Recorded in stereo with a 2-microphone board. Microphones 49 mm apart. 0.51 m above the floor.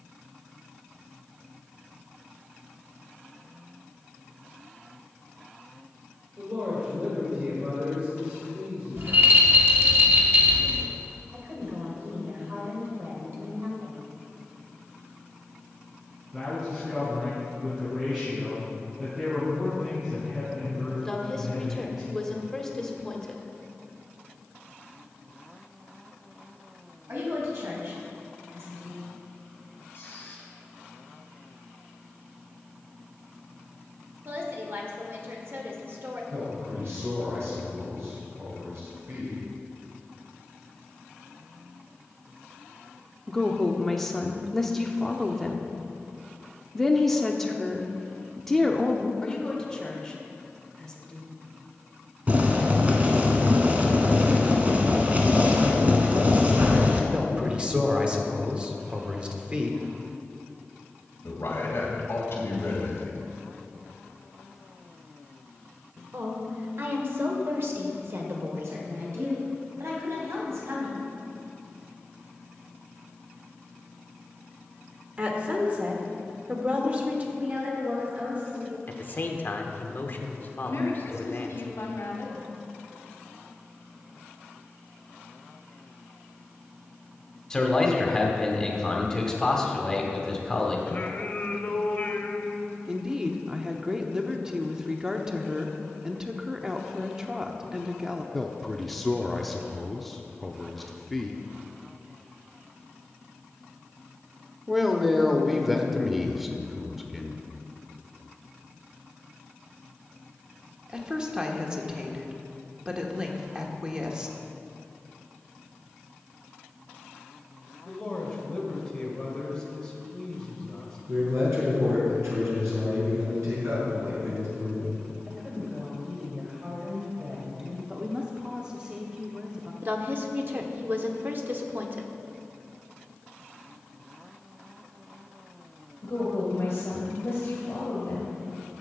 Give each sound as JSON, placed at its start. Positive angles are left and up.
{"t": 6.4, "sound": "a man speaking", "side_deg": -40, "distance_m": 2.5}
{"t": 9.0, "sound": "a rattle", "side_deg": -55, "distance_m": 2.0}
{"t": 11.3, "sound": "a woman speaking", "side_deg": -55, "distance_m": 2.5}
{"t": 16.3, "sound": "a man speaking", "side_deg": -5, "distance_m": 3.5}
{"t": 21.0, "sound": "a woman speaking", "side_deg": 10, "distance_m": 1.5}
{"t": 27.1, "sound": "a woman speaking", "side_deg": -65, "distance_m": 4.0}
{"t": 29.9, "sound": "a squeak", "side_deg": 50, "distance_m": 3.5}
{"t": 34.2, "sound": "a woman speaking", "side_deg": -50, "distance_m": 1.8}
{"t": 36.3, "sound": "a man speaking", "side_deg": -60, "distance_m": 3.5}
{"t": 43.3, "sound": "a woman speaking", "side_deg": 5, "distance_m": 0.7}
{"t": 49.2, "sound": "a woman speaking", "side_deg": 15, "distance_m": 1.8}
{"t": 52.3, "sound": "boiling", "side_deg": -30, "distance_m": 1.3}
{"t": 57.1, "sound": "a man speaking", "side_deg": -20, "distance_m": 1.3}
{"t": 61.2, "sound": "a man speaking", "side_deg": 55, "distance_m": 3.0}
{"t": 66.1, "sound": "a woman speaking", "side_deg": -55, "distance_m": 1.7}
{"t": 68.6, "sound": "a woman speaking", "side_deg": -65, "distance_m": 3.5}
{"t": 75.2, "sound": "a woman speaking", "side_deg": -35, "distance_m": 1.6}
{"t": 77.4, "sound": "a woman speaking", "side_deg": -35, "distance_m": 1.5}
{"t": 78.9, "sound": "a man speaking", "side_deg": 45, "distance_m": 1.1}
{"t": 80.6, "sound": "a woman speaking", "side_deg": 70, "distance_m": 2.5}
{"t": 87.5, "sound": "a man speaking", "side_deg": 15, "distance_m": 1.6}
{"t": 90.9, "sound": "singing", "side_deg": 35, "distance_m": 0.9}
{"t": 92.9, "sound": "a woman speaking", "side_deg": -15, "distance_m": 0.8}
{"t": 98.3, "sound": "a man speaking", "side_deg": 0, "distance_m": 0.7}
{"t": 104.7, "sound": "a man speaking", "side_deg": -5, "distance_m": 1.1}
{"t": 110.9, "sound": "a woman speaking", "side_deg": -20, "distance_m": 1.2}
{"t": 117.8, "sound": "a man speaking", "side_deg": 15, "distance_m": 2.5}
{"t": 121.1, "sound": "a man speaking", "side_deg": -80, "distance_m": 3.5}
{"t": 125.3, "sound": "a woman speaking", "side_deg": -25, "distance_m": 2.0}
{"t": 127.9, "sound": "a woman speaking", "side_deg": -20, "distance_m": 0.9}
{"t": 129.8, "sound": "a woman speaking", "side_deg": -45, "distance_m": 1.0}
{"t": 136.0, "sound": "a woman speaking", "side_deg": 65, "distance_m": 2.0}